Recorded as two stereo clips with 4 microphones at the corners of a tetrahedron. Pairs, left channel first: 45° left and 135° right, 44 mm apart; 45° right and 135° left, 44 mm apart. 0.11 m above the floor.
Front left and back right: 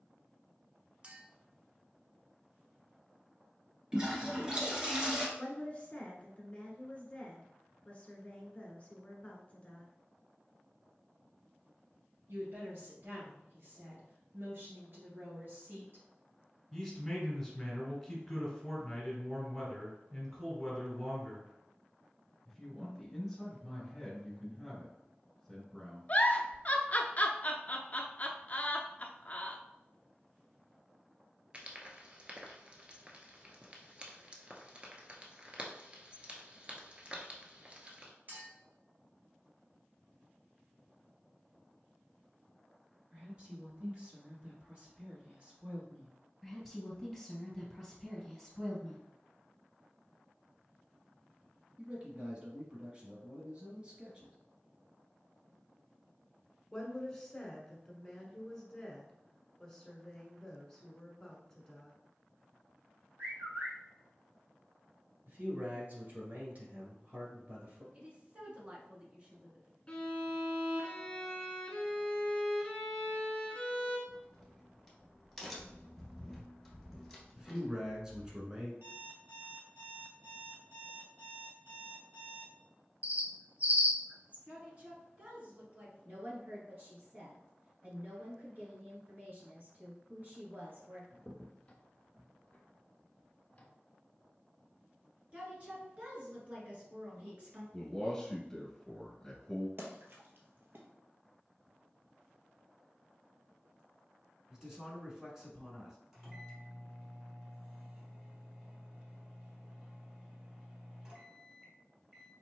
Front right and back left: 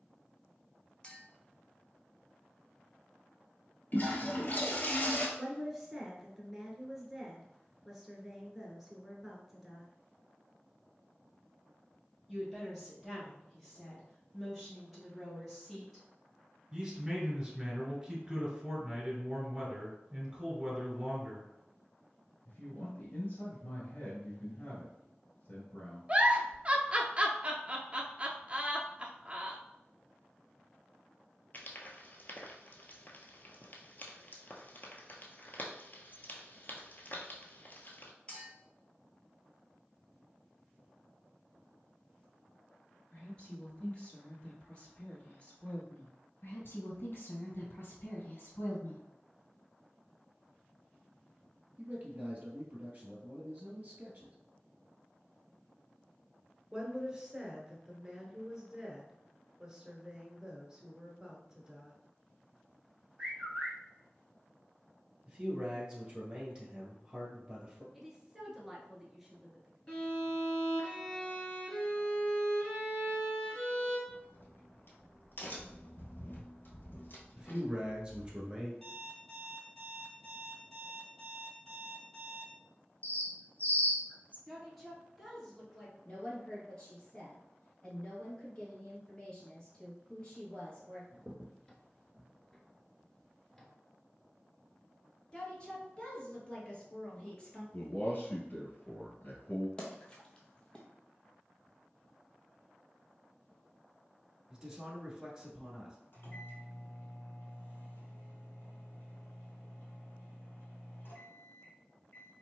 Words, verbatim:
When it was said that the man who was dead was surveying those who were about to die. "You had better sit down," he said, motioning to the rower's seat. "Yeast made in this manner will keep good a fortnight in warm weather, in cold weather longer." "If you want the inside of my head, you can have it," said Brown. "Perhaps you will think, sir, that prosperity has spoiled me." "Perhaps you will think, sir, that prosperity has spoiled me." He recognized a reproduction of one of his own sketches. One would have said that the man who was dead was surveying those who were about to die. The few rags which remained to him, hardened by the frost. "It is so delightful that you should live at the..." The few rags which remained. Johnny Chuck does look like... No one heard what she said, and no one could give any information as to who she was or... Johnny Chuck does look like a squirrel, he exclaimed. The lawsuit, therefore, I hope... His dishonor reflects upon us.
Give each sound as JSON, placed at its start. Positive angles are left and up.
{"t": 1.0, "sound": "a clink", "azimuth_deg": -90, "distance_m": 0.8}
{"t": 3.9, "sound": "a toilet flushing", "azimuth_deg": -70, "distance_m": 1.1}
{"t": 5.4, "sound": "a woman speaking", "azimuth_deg": 50, "distance_m": 1.3}
{"t": 12.3, "sound": "a woman speaking", "azimuth_deg": -135, "distance_m": 2.0}
{"t": 16.7, "sound": "a man speaking", "azimuth_deg": 120, "distance_m": 1.7}
{"t": 22.4, "sound": "a man speaking", "azimuth_deg": -45, "distance_m": 1.7}
{"t": 26.1, "sound": "a giggle", "azimuth_deg": 85, "distance_m": 0.6}
{"t": 31.5, "sound": "frying", "azimuth_deg": -75, "distance_m": 0.8}
{"t": 38.3, "sound": "a clink", "azimuth_deg": -110, "distance_m": 1.7}
{"t": 43.1, "sound": "a woman speaking", "azimuth_deg": -95, "distance_m": 2.0}
{"t": 46.4, "sound": "a woman speaking", "azimuth_deg": -55, "distance_m": 2.0}
{"t": 51.8, "sound": "a man speaking", "azimuth_deg": 170, "distance_m": 1.5}
{"t": 56.7, "sound": "a woman speaking", "azimuth_deg": 105, "distance_m": 1.3}
{"t": 63.2, "sound": "a bird", "azimuth_deg": -155, "distance_m": 1.5}
{"t": 65.3, "sound": "a man speaking", "azimuth_deg": -165, "distance_m": 2.0}
{"t": 67.9, "sound": "a woman speaking", "azimuth_deg": -160, "distance_m": 1.2}
{"t": 69.9, "sound": "a violin", "azimuth_deg": 0, "distance_m": 1.6}
{"t": 74.1, "sound": "a crack", "azimuth_deg": -50, "distance_m": 1.5}
{"t": 77.3, "sound": "a man speaking", "azimuth_deg": 170, "distance_m": 1.2}
{"t": 78.8, "sound": "an alarm clock", "azimuth_deg": -135, "distance_m": 1.9}
{"t": 83.0, "sound": "a bird", "azimuth_deg": -85, "distance_m": 0.6}
{"t": 84.5, "sound": "a woman speaking", "azimuth_deg": -135, "distance_m": 1.9}
{"t": 86.0, "sound": "a woman speaking", "azimuth_deg": -110, "distance_m": 2.0}
{"t": 91.1, "sound": "a crack", "azimuth_deg": 25, "distance_m": 0.9}
{"t": 95.3, "sound": "a woman speaking", "azimuth_deg": -100, "distance_m": 1.9}
{"t": 97.7, "sound": "a man speaking", "azimuth_deg": -35, "distance_m": 1.7}
{"t": 99.8, "sound": "a splash", "azimuth_deg": -115, "distance_m": 1.1}
{"t": 104.5, "sound": "a man speaking", "azimuth_deg": 170, "distance_m": 1.2}
{"t": 106.1, "sound": "a microwave", "azimuth_deg": -60, "distance_m": 1.9}